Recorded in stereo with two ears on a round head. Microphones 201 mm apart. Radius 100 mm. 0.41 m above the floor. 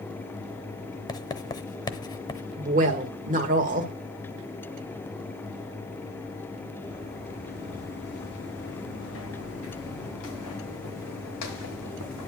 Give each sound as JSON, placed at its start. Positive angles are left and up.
{"t": 1.1, "sound": "writing", "side_deg": 20, "distance_m": 0.8}
{"t": 2.6, "sound": "a woman speaking", "side_deg": -35, "distance_m": 1.3}
{"t": 6.8, "sound": "footsteps", "side_deg": 40, "distance_m": 3.5}